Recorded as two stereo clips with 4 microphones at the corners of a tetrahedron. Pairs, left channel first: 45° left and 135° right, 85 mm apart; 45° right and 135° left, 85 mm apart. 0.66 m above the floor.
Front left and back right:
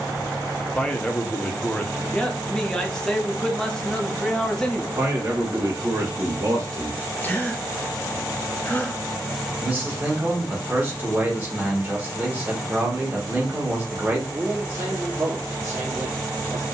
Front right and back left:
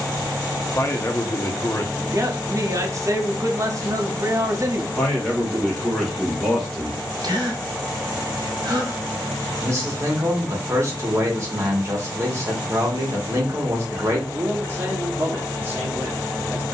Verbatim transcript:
If I had ever been a tourist... Yeah, me, I'd say we couldn't last another three hours anyway. If I had ever been a tourist in Boston... Missus Lincoln, the first to weigh this man justly, said proudly that Lincoln was the great... We ain't the same Republic, the same way.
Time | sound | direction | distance
0.8 | a man speaking | 25° right | 0.6 m
2.1 | a man speaking | 125° left | 0.8 m
5.0 | a man speaking | 125° right | 1.4 m
7.2 | a gasp | 110° left | 0.9 m
9.6 | a man speaking | 170° left | 1.5 m
14.3 | a man speaking | 175° right | 1.5 m